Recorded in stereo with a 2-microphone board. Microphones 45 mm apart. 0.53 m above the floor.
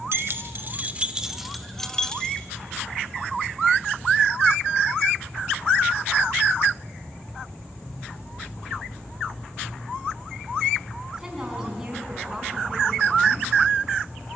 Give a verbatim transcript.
ten dollars a year for a box of favorite songs?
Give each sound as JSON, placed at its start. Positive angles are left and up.
{"t": 0.1, "sound": "keys jangling", "side_deg": -65, "distance_m": 1.3}
{"t": 11.2, "sound": "a woman speaking", "side_deg": -10, "distance_m": 5.0}